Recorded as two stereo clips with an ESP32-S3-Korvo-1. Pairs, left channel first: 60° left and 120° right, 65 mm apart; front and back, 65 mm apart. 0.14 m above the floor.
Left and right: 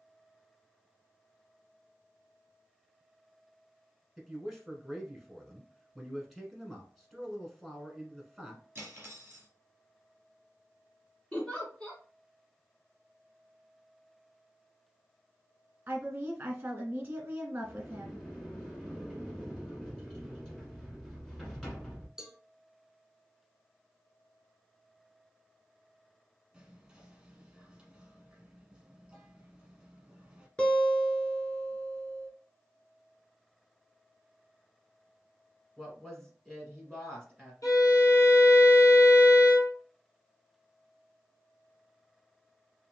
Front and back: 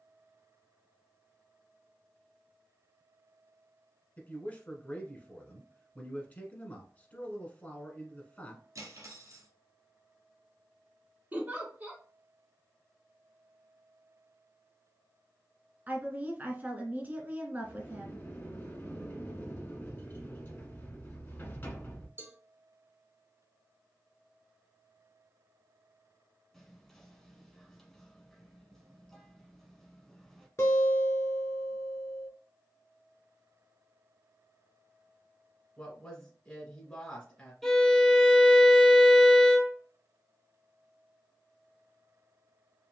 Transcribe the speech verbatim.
If you wish for gravy for them, when you have taken them up, stir a little flour into the fat. I believe I fell immediately in love with him. What was it he lost at?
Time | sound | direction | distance
4.2 | a man speaking | 25° right | 1.2 m
8.8 | cutlery clinking | 175° right | 1.2 m
11.3 | a giggle | 125° left | 2.0 m
15.9 | a woman speaking | 150° right | 1.3 m
17.6 | a sliding door | 15° right | 1.5 m
22.2 | a cowbell | 170° left | 0.6 m
26.5 | whispering | 75° right | 1.2 m
30.6 | a guitar | 5° right | 1.0 m
35.8 | a woman speaking | 5° left | 1.6 m
37.6 | a violin | 80° left | 1.3 m